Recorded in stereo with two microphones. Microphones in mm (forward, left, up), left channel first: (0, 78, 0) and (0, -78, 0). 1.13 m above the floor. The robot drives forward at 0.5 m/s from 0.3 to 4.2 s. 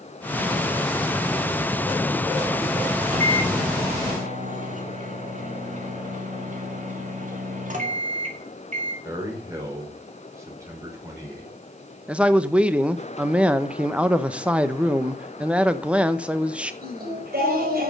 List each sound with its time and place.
3.0 s a microwave: 45° right (ahead or behind), 2.5 m; by 8.9 s 55° right (ahead or behind), 2 m
9.0 s a man speaking: 20° right (ahead or behind), 5.5 m
12.1 s a man speaking: 10° right (ahead or behind), 0.9 m
16.8 s singing: 80° right, 4.5 m